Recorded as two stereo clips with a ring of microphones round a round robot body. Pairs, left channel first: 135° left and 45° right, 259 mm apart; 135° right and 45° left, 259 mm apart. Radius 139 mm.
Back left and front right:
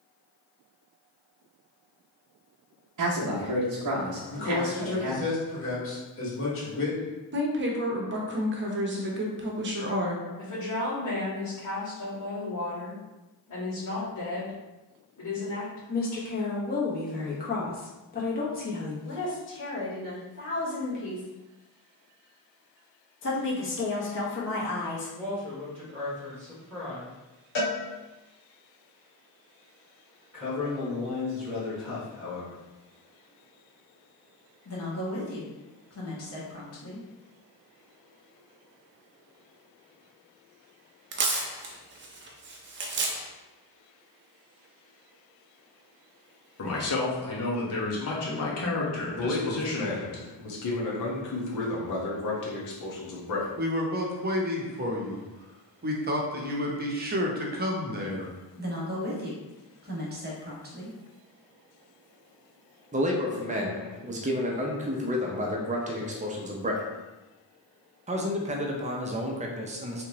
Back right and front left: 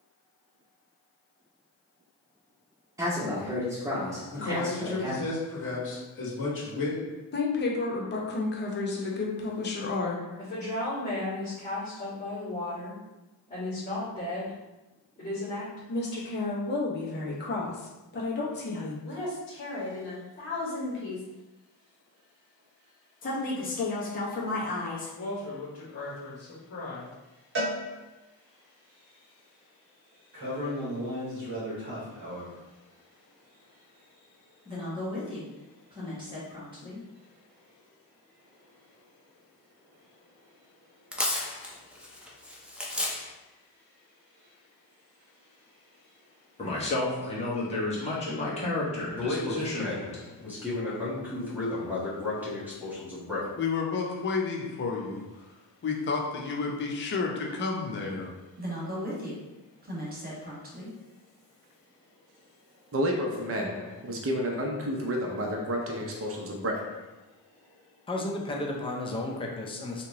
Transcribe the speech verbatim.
Hasselhoff heard his cries. The chorus interpreter says perhaps as much wit. Plain paper or buckram covers of a good publisher are. If a drowned man is cast out by the water and is not dead, it is an act. Mister Kara will be very cross, but I don't see how. Let us tear it in a thousand pieces. Suddenly the scales fell from my eyes. Walter looked at Arthur in surprise. Covering on lines is rather tough, however. Then I'll go with you, Clement said promptly. For myself, I know that there is much in my character. The disposition was given an uncouth rhythm rather than grunting explosions of breath. We were both waiting for you. We thought that you would be sure to come there. Then I'll go with you, Clement said promptly. The labor of the man was given an uncouth rhythm rather than grunting explosions of breath. I was independent upon his own quickness and the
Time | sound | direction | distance
3.0 | a man speaking | 30° right | 0.8 m
4.3 | a man speaking | straight behind | 1.5 m
7.3 | a woman speaking | 90° right | 0.7 m
10.4 | a woman speaking | 150° left | 1.5 m
15.9 | a woman speaking | 175° right | 1.2 m
19.0 | a woman speaking | straight behind | 1.6 m
23.2 | a woman speaking | 170° left | 1.2 m
25.2 | a woman speaking | 140° right | 1.3 m
27.6 | a cowbell | 95° left | 1.5 m
30.3 | a man speaking | 70° left | 1.5 m
34.6 | a woman speaking | 115° left | 1.7 m
41.1 | tearing paper | 40° right | 0.6 m
46.6 | a man speaking | 160° left | 1.3 m
49.2 | a man speaking | 130° left | 1.1 m
53.6 | a man speaking | 95° right | 0.7 m
58.6 | a woman speaking | straight ahead | 1.2 m
62.9 | a man speaking | 15° left | 0.6 m
68.1 | a man speaking | 85° right | 0.6 m